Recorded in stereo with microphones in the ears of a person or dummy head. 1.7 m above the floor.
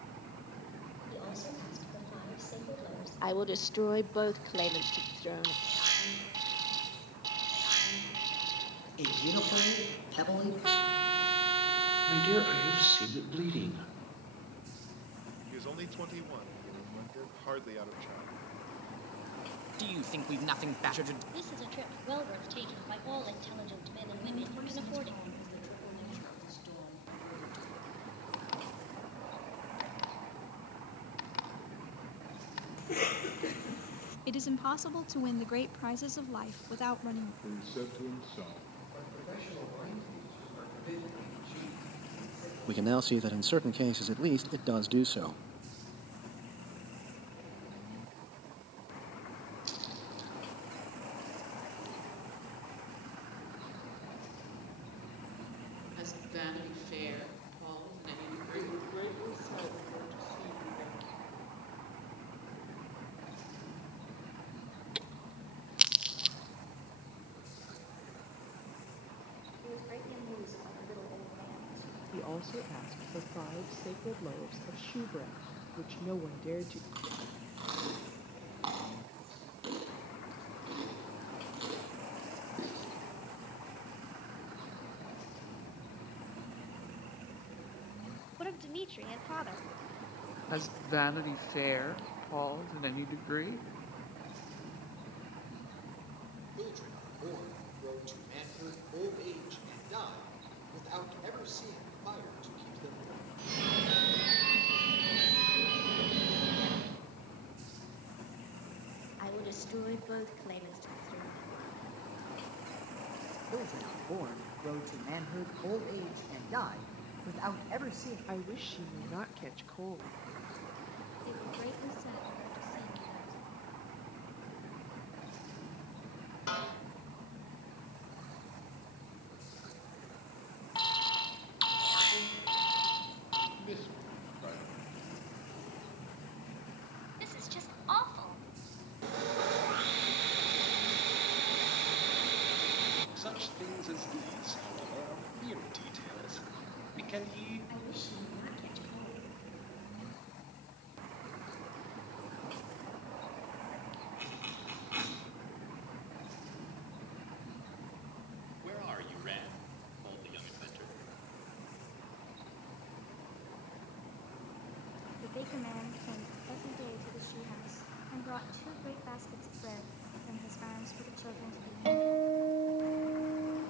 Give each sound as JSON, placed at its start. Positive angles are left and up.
{"t": 1.1, "sound": "a woman speaking", "side_deg": 25, "distance_m": 8.0}
{"t": 3.2, "sound": "a woman speaking", "side_deg": 25, "distance_m": 0.8}
{"t": 4.5, "sound": "an alarm", "side_deg": -20, "distance_m": 2.5}
{"t": 9.0, "sound": "a man speaking", "side_deg": 80, "distance_m": 4.0}
{"t": 10.6, "sound": "a trumpet", "side_deg": -25, "distance_m": 0.8}
{"t": 12.1, "sound": "a man speaking", "side_deg": -10, "distance_m": 4.5}
{"t": 15.5, "sound": "a man speaking", "side_deg": -60, "distance_m": 1.6}
{"t": 19.8, "sound": "a man speaking", "side_deg": -80, "distance_m": 0.6}
{"t": 21.3, "sound": "a woman speaking", "side_deg": -35, "distance_m": 3.5}
{"t": 24.1, "sound": "a woman speaking", "side_deg": 75, "distance_m": 4.5}
{"t": 28.3, "sound": "an alarm clock", "side_deg": 60, "distance_m": 3.0}
{"t": 32.8, "sound": "a cough", "side_deg": 45, "distance_m": 0.6}
{"t": 34.3, "sound": "a woman speaking", "side_deg": 85, "distance_m": 0.5}
{"t": 37.4, "sound": "a man speaking", "side_deg": 10, "distance_m": 2.5}
{"t": 38.9, "sound": "a man speaking", "side_deg": 20, "distance_m": 7.5}
{"t": 42.7, "sound": "a man speaking", "side_deg": -30, "distance_m": 0.7}
{"t": 49.6, "sound": "a crack", "side_deg": -65, "distance_m": 7.5}
{"t": 56.0, "sound": "a woman speaking", "side_deg": -60, "distance_m": 6.5}
{"t": 58.5, "sound": "a woman speaking", "side_deg": 30, "distance_m": 4.5}
{"t": 65.0, "sound": "a crack", "side_deg": -5, "distance_m": 0.7}
{"t": 69.6, "sound": "a woman speaking", "side_deg": -15, "distance_m": 5.0}
{"t": 72.1, "sound": "a woman speaking", "side_deg": 10, "distance_m": 1.1}
{"t": 76.9, "sound": "chewing", "side_deg": -30, "distance_m": 10.0}
{"t": 82.6, "sound": "writing", "side_deg": -10, "distance_m": 7.0}
{"t": 88.4, "sound": "a woman speaking", "side_deg": 5, "distance_m": 1.2}
{"t": 90.5, "sound": "a woman speaking", "side_deg": 20, "distance_m": 0.8}
{"t": 96.6, "sound": "a man speaking", "side_deg": -35, "distance_m": 6.0}
{"t": 103.4, "sound": "a phone ringing", "side_deg": -50, "distance_m": 1.3}
{"t": 109.2, "sound": "a woman speaking", "side_deg": 55, "distance_m": 2.5}
{"t": 113.5, "sound": "a man speaking", "side_deg": -25, "distance_m": 1.5}
{"t": 118.3, "sound": "a woman speaking", "side_deg": 0, "distance_m": 0.6}
{"t": 121.2, "sound": "a woman speaking", "side_deg": 70, "distance_m": 2.5}
{"t": 126.5, "sound": "a snare drum", "side_deg": 70, "distance_m": 7.0}
{"t": 130.8, "sound": "an alarm", "side_deg": 20, "distance_m": 1.2}
{"t": 133.6, "sound": "a man speaking", "side_deg": 35, "distance_m": 4.5}
{"t": 137.2, "sound": "a woman speaking", "side_deg": -60, "distance_m": 1.8}
{"t": 139.0, "sound": "sawing", "side_deg": -60, "distance_m": 0.6}
{"t": 143.2, "sound": "a man speaking", "side_deg": 0, "distance_m": 3.5}
{"t": 147.7, "sound": "a woman speaking", "side_deg": 55, "distance_m": 5.0}
{"t": 154.2, "sound": "a zipper", "side_deg": -15, "distance_m": 4.5}
{"t": 158.6, "sound": "a man speaking", "side_deg": -50, "distance_m": 3.5}
{"t": 165.2, "sound": "a woman speaking", "side_deg": 15, "distance_m": 2.5}
{"t": 171.8, "sound": "a guitar", "side_deg": -35, "distance_m": 3.5}